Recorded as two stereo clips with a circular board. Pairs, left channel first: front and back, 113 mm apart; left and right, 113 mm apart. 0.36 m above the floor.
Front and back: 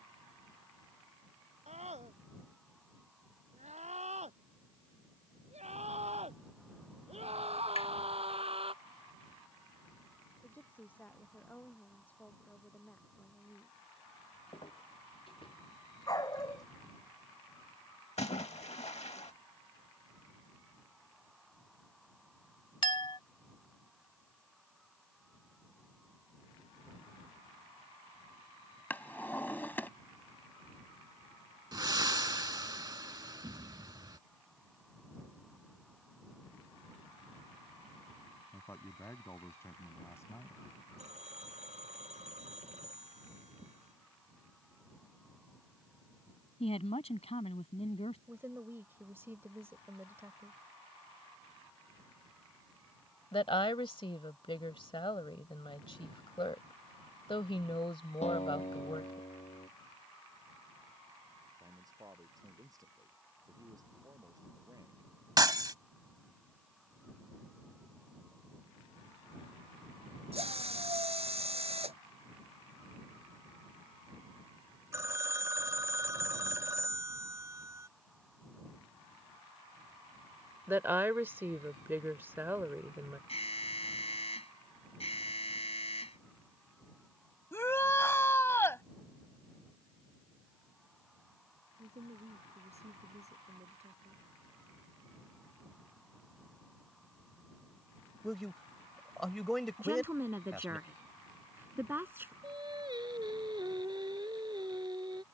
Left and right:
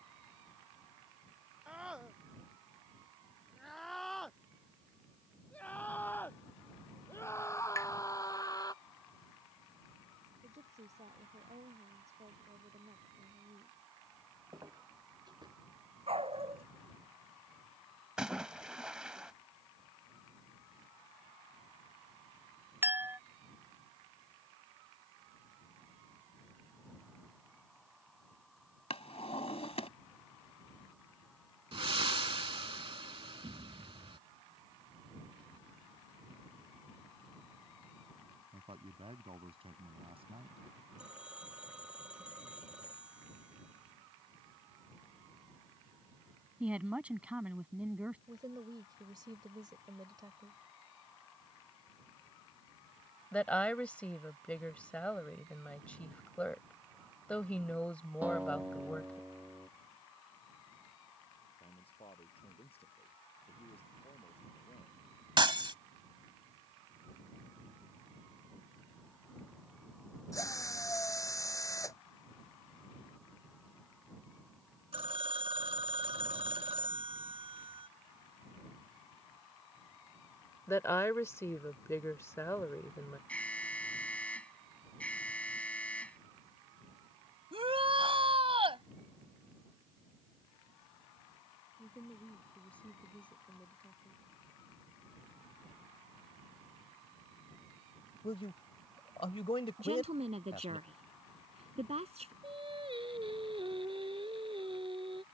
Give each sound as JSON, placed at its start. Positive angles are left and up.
{"t": 1.7, "sound": "a scream", "azimuth_deg": -170}
{"t": 7.8, "sound": "tapping", "azimuth_deg": 30}
{"t": 10.4, "sound": "a woman speaking", "azimuth_deg": -75}
{"t": 14.5, "sound": "footsteps", "azimuth_deg": -35}
{"t": 16.1, "sound": "a dog barking", "azimuth_deg": -55}
{"t": 18.2, "sound": "a splash", "azimuth_deg": -5}
{"t": 22.8, "sound": "a clink", "azimuth_deg": -25}
{"t": 28.9, "sound": "a drawer", "azimuth_deg": 75}
{"t": 31.7, "sound": "breathing", "azimuth_deg": -130}
{"t": 38.5, "sound": "a man speaking", "azimuth_deg": -65}
{"t": 41.0, "sound": "a phone ringing", "azimuth_deg": -170}
{"t": 46.6, "sound": "a woman speaking", "azimuth_deg": -10}
{"t": 48.3, "sound": "a woman speaking", "azimuth_deg": -120}
{"t": 53.3, "sound": "a woman speaking", "azimuth_deg": 15}
{"t": 58.2, "sound": "a guitar", "azimuth_deg": -15}
{"t": 61.6, "sound": "a man speaking", "azimuth_deg": 125}
{"t": 65.4, "sound": "breaking glass", "azimuth_deg": -130}
{"t": 70.3, "sound": "a drill", "azimuth_deg": 150}
{"t": 74.9, "sound": "a phone ringing", "azimuth_deg": -120}
{"t": 80.7, "sound": "a woman speaking", "azimuth_deg": 130}
{"t": 83.3, "sound": "an alarm", "azimuth_deg": 15}
{"t": 87.5, "sound": "a shout", "azimuth_deg": -65}
{"t": 91.8, "sound": "a woman speaking", "azimuth_deg": 170}
{"t": 98.2, "sound": "a man speaking", "azimuth_deg": 85}
{"t": 99.8, "sound": "a woman speaking", "azimuth_deg": -110}
{"t": 102.4, "sound": "singing", "azimuth_deg": -130}